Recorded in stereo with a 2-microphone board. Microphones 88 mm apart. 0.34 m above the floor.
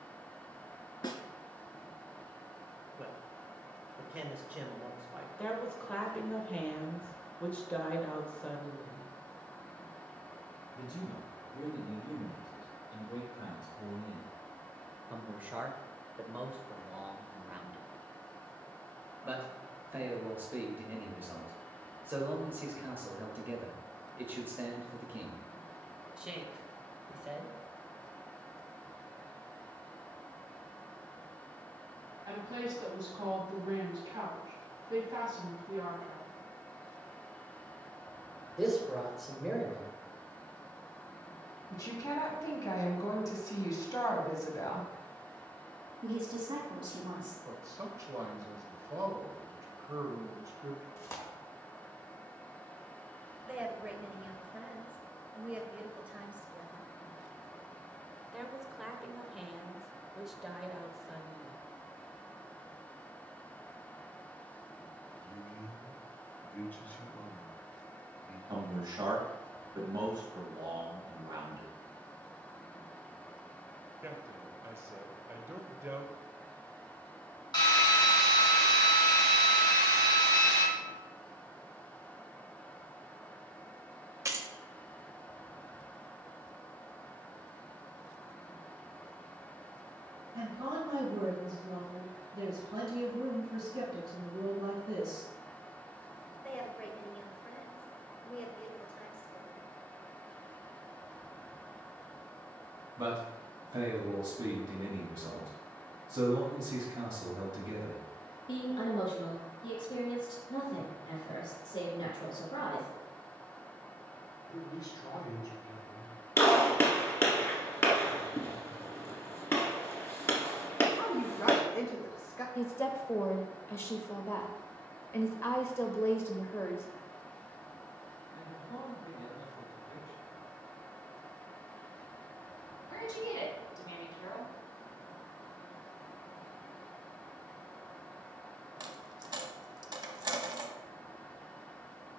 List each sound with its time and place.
1.0 s a snare drum: 55° left (ahead or behind), 0.9 m
3.0 s a man speaking: 20° right (ahead or behind), 1.1 m
5.4 s a woman speaking: 15° left (ahead or behind), 1.3 m
10.7 s a man speaking: 65° left (ahead or behind), 3.5 m
15.1 s a man speaking: 20° right (ahead or behind), 0.8 m
19.2 s a man speaking: 25° right (ahead or behind), 1.4 m
26.2 s a woman speaking: 10° right (ahead or behind), 1.2 m
32.2 s a woman speaking: 55° right (ahead or behind), 2.5 m
38.6 s a man speaking: centre (ahead or behind), 1.5 m
41.7 s a woman speaking: 45° left (ahead or behind), 1.9 m
46.0 s a woman speaking: 65° right (ahead or behind), 2.5 m
47.5 s a man speaking: 40° right (ahead or behind), 1.4 m
51.0 s tearing paper: 30° left (ahead or behind), 1.1 m
53.5 s a woman speaking: 15° right (ahead or behind), 1.0 m
58.3 s a woman speaking: 5° right (ahead or behind), 0.9 m
65.2 s a man speaking: 20° left (ahead or behind), 1.2 m
68.5 s a man speaking: 55° right (ahead or behind), 2 m
74.0 s a man speaking: 30° right (ahead or behind), 1.0 m
77.5 s a drill: 55° left (ahead or behind), 2 m
84.2 s keys jangling: 35° right (ahead or behind), 0.7 m
90.3 s a woman speaking: 60° right (ahead or behind), 2.5 m
96.4 s a woman speaking: 15° left (ahead or behind), 1.3 m
103.0 s a man speaking: 50° right (ahead or behind), 2.0 m
108.5 s a woman speaking: 70° left (ahead or behind), 4 m
114.5 s a man speaking: 50° left (ahead or behind), 2.5 m
116.4 s a gunshot: 30° left (ahead or behind), 1.4 m
120.9 s a woman speaking: 35° left (ahead or behind), 1.1 m
122.5 s a woman speaking: 30° left (ahead or behind), 1.1 m
128.3 s a man speaking: 55° left (ahead or behind), 3 m
132.9 s a woman speaking: 50° left (ahead or behind), 2.5 m
138.8 s a dropped coin: 55° right (ahead or behind), 0.7 m